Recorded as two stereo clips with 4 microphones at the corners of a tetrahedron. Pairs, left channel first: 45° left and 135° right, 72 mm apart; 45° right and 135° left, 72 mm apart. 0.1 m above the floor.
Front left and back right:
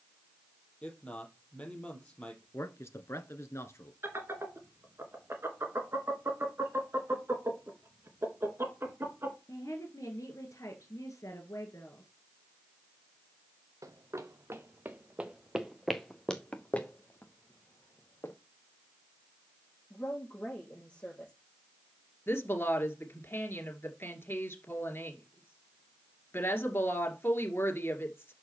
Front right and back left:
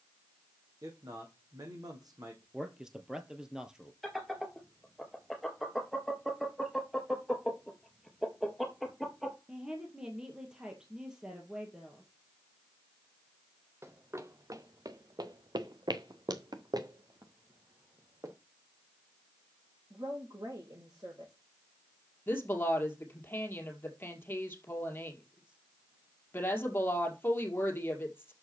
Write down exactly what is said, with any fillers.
If not, many months might work is the breath of his nostrils. He handed me a neatly typed news set of waybills. Grown gray in his service. This ballade is the companion of the Fantaisie Polonaise, but as a ballade fully worthy of its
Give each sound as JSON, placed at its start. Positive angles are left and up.
{"t": 0.8, "sound": "a man speaking", "azimuth_deg": 115, "distance_m": 3.0}
{"t": 2.5, "sound": "a man speaking", "azimuth_deg": 60, "distance_m": 1.4}
{"t": 4.0, "sound": "laughter", "azimuth_deg": -135, "distance_m": 1.8}
{"t": 9.5, "sound": "a woman speaking", "azimuth_deg": 55, "distance_m": 1.9}
{"t": 13.8, "sound": "running footsteps", "azimuth_deg": -175, "distance_m": 1.3}
{"t": 19.9, "sound": "a woman speaking", "azimuth_deg": 115, "distance_m": 4.5}
{"t": 22.3, "sound": "a woman speaking", "azimuth_deg": 0, "distance_m": 2.0}